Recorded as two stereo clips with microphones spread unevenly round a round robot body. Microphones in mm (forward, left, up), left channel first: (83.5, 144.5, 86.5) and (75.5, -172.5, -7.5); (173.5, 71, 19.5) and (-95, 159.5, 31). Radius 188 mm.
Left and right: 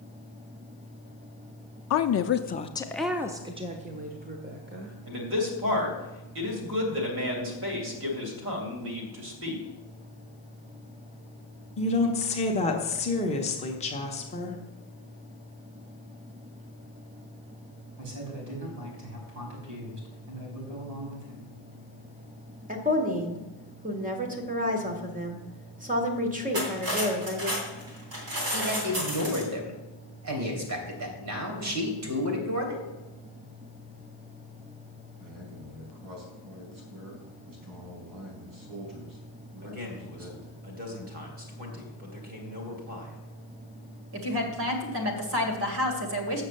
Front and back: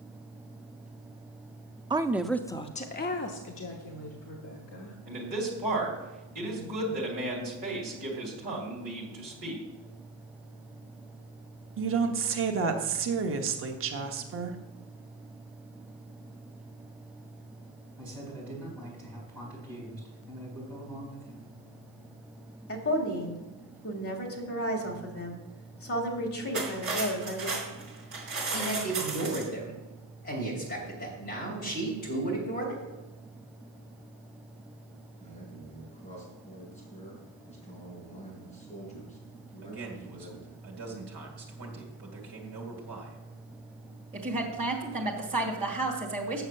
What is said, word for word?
I never thought to ask, ejaculated Rebecca. And at this part, it is good that a man's face give his tongue leave to speak. You don't say that seriously, Jasper. I said that I did not like to have Pont abused, and that I would go along with him. Éponine, who never took her eyes off of them, saw them retreat on the road by the... And I ignored them, and he expected that now she too would ignore them. Across the point of the square was drawn a line of soldiers. Again he whistled, a dozen times, twenty, but there came no reply. If you had planted them at the side of the house as I wished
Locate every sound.
1.9 s a woman speaking: 95° left, 0.7 m; by 5.0 s 45° right, 1.7 m
5.1 s a man speaking: 130° right, 2.5 m
11.8 s a woman speaking: 170° left, 1.1 m
18.0 s a man speaking: 115° right, 4 m
22.7 s a woman speaking: 45° right, 1.9 m
26.5 s cutlery clinking: 135° right, 2.5 m
28.5 s a man speaking: 75° right, 3 m
35.2 s a man speaking: 90° right, 4 m
39.6 s a man speaking: 150° right, 2 m
44.1 s a woman speaking: 125° right, 1.9 m